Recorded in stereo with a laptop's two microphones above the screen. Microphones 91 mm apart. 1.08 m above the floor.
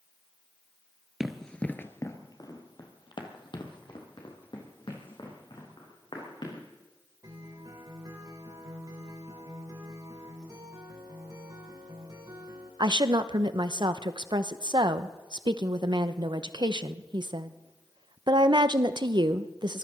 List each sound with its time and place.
1.2 s running footsteps: 5° right (ahead or behind), 1.1 m; by 6.6 s 65° left (ahead or behind), 5 m
7.2 s a guitar: 40° right (ahead or behind), 3 m
12.8 s a woman speaking: 55° right (ahead or behind), 0.8 m